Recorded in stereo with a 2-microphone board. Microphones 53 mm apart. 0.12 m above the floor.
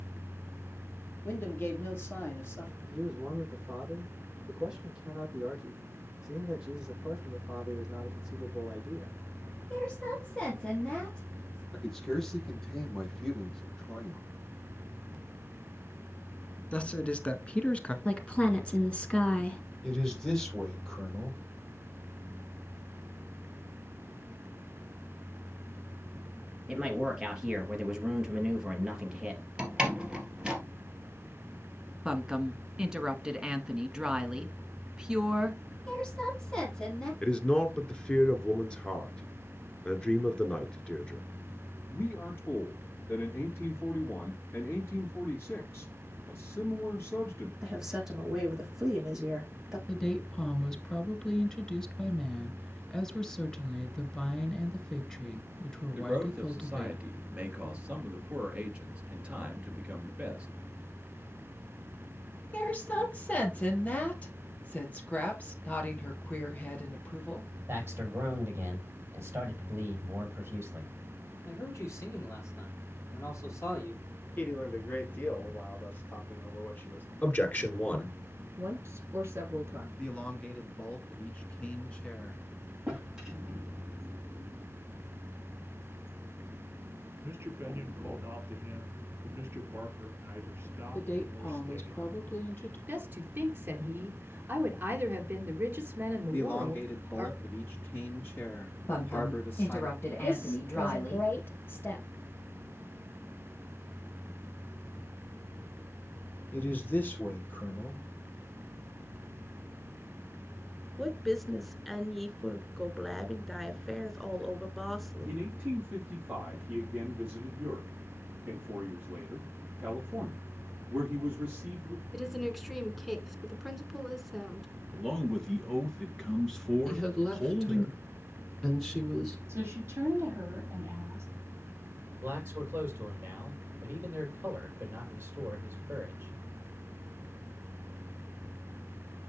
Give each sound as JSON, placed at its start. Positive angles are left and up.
{"t": 1.2, "sound": "a man speaking", "side_deg": 45, "distance_m": 4.0}
{"t": 2.8, "sound": "a man speaking", "side_deg": -15, "distance_m": 4.5}
{"t": 9.7, "sound": "a woman speaking", "side_deg": 15, "distance_m": 3.0}
{"t": 11.7, "sound": "a man speaking", "side_deg": 5, "distance_m": 3.0}
{"t": 16.7, "sound": "a man speaking", "side_deg": 25, "distance_m": 1.1}
{"t": 18.1, "sound": "a woman speaking", "side_deg": 20, "distance_m": 1.8}
{"t": 19.8, "sound": "a man speaking", "side_deg": 10, "distance_m": 5.0}
{"t": 26.7, "sound": "a man speaking", "side_deg": -15, "distance_m": 3.0}
{"t": 29.6, "sound": "a door slam", "side_deg": -20, "distance_m": 2.5}
{"t": 32.0, "sound": "a woman speaking", "side_deg": -15, "distance_m": 1.2}
{"t": 35.9, "sound": "a woman speaking", "side_deg": 15, "distance_m": 4.5}
{"t": 37.2, "sound": "a man speaking", "side_deg": 20, "distance_m": 1.4}
{"t": 41.9, "sound": "a man speaking", "side_deg": 45, "distance_m": 2.5}
{"t": 47.6, "sound": "a woman speaking", "side_deg": -10, "distance_m": 6.0}
{"t": 49.9, "sound": "a woman speaking", "side_deg": 15, "distance_m": 1.8}
{"t": 56.0, "sound": "a man speaking", "side_deg": -25, "distance_m": 2.5}
{"t": 62.5, "sound": "a woman speaking", "side_deg": 25, "distance_m": 3.0}
{"t": 67.7, "sound": "a man speaking", "side_deg": -45, "distance_m": 5.5}
{"t": 71.5, "sound": "a man speaking", "side_deg": 60, "distance_m": 3.5}
{"t": 74.4, "sound": "a man speaking", "side_deg": 35, "distance_m": 3.5}
{"t": 77.2, "sound": "a man speaking", "side_deg": 40, "distance_m": 2.5}
{"t": 78.6, "sound": "a woman speaking", "side_deg": -55, "distance_m": 4.0}
{"t": 80.0, "sound": "a man speaking", "side_deg": 20, "distance_m": 1.4}
{"t": 82.9, "sound": "a drawer", "side_deg": -15, "distance_m": 6.0}
{"t": 87.2, "sound": "a man speaking", "side_deg": -50, "distance_m": 3.0}
{"t": 90.9, "sound": "a woman speaking", "side_deg": 35, "distance_m": 4.0}
{"t": 92.9, "sound": "a woman speaking", "side_deg": -40, "distance_m": 2.5}
{"t": 96.3, "sound": "a man speaking", "side_deg": 40, "distance_m": 2.0}
{"t": 98.9, "sound": "a woman speaking", "side_deg": 40, "distance_m": 4.0}
{"t": 100.2, "sound": "a woman speaking", "side_deg": 40, "distance_m": 2.5}
{"t": 106.5, "sound": "a man speaking", "side_deg": 35, "distance_m": 4.0}
{"t": 111.0, "sound": "a woman speaking", "side_deg": 0, "distance_m": 1.3}
{"t": 115.2, "sound": "a man speaking", "side_deg": -25, "distance_m": 4.5}
{"t": 122.1, "sound": "a woman speaking", "side_deg": 0, "distance_m": 1.5}
{"t": 124.9, "sound": "a man speaking", "side_deg": 5, "distance_m": 1.9}
{"t": 126.8, "sound": "a woman speaking", "side_deg": 10, "distance_m": 1.5}
{"t": 129.5, "sound": "a woman speaking", "side_deg": -50, "distance_m": 5.0}
{"t": 132.2, "sound": "a man speaking", "side_deg": -45, "distance_m": 5.0}